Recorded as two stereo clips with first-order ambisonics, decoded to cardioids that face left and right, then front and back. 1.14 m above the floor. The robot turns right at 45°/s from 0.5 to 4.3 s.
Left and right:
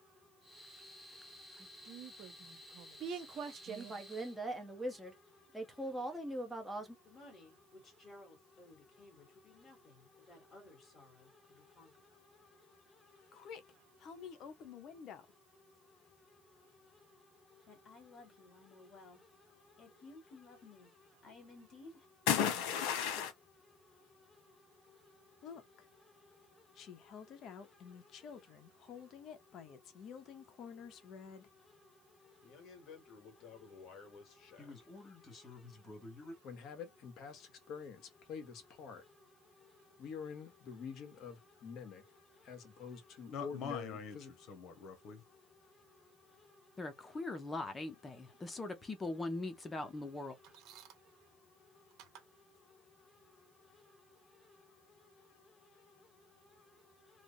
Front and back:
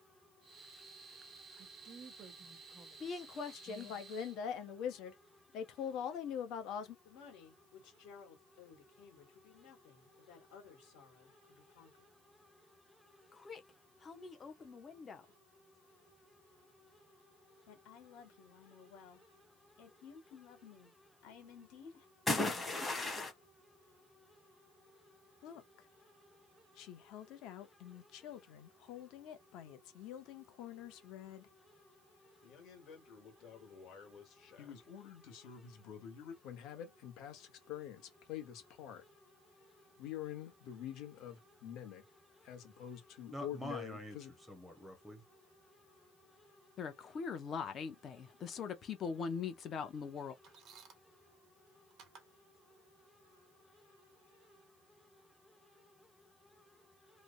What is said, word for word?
Being questioned by Glinda and the wizard, they told all they knew about Oz. The money which Gerald owed to Cambridge would be nothing if that other sorrow could be conquered. Quick! Help me open the window. That I love you, I know well. If you can love me, I am indeed... Look. She held it out, and the children, holding it by its yielding corners, read... The young inventor looked out of the wireless shack. He was ordered to serve his brother Uri. When habit and past experience play this part, we are in the region of Namek, as opposed to... Not mine, I answered somewhat roughly. They're a queer lot, ain't they? The sort of people one meets about in the world.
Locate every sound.
1.6 s a woman speaking: 155° right, 1.0 m; by 4.0 s 45° right, 1.0 m
3.0 s a woman speaking: 60° right, 0.8 m; by 7.0 s 5° right, 0.8 m
7.0 s a woman speaking: 20° left, 1.6 m
13.3 s a woman speaking: 60° left, 0.6 m
17.7 s a woman speaking: 25° left, 1.8 m
22.3 s a splash: 80° left, 0.9 m
25.4 s a woman speaking: 35° left, 0.9 m
32.4 s a man speaking: 45° left, 1.6 m
34.6 s a man speaking: 15° left, 2.0 m
36.4 s a man speaking: 40° left, 1.2 m
43.3 s a man speaking: 90° left, 0.8 m
46.8 s a woman speaking: 25° left, 0.6 m
50.4 s a squeak: 130° right, 1.0 m